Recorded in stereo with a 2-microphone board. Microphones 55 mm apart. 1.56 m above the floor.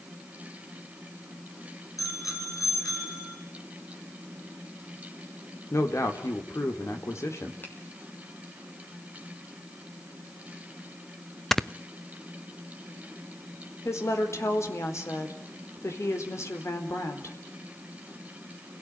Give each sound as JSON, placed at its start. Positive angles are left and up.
{"t": 2.0, "sound": "a bicycle bell", "side_deg": 85, "distance_m": 5.5}
{"t": 5.7, "sound": "a man speaking", "side_deg": 60, "distance_m": 3.5}
{"t": 7.6, "sound": "a finger snap", "side_deg": 35, "distance_m": 6.0}
{"t": 11.5, "sound": "snoring", "side_deg": 5, "distance_m": 0.6}
{"t": 13.8, "sound": "a woman speaking", "side_deg": 60, "distance_m": 4.0}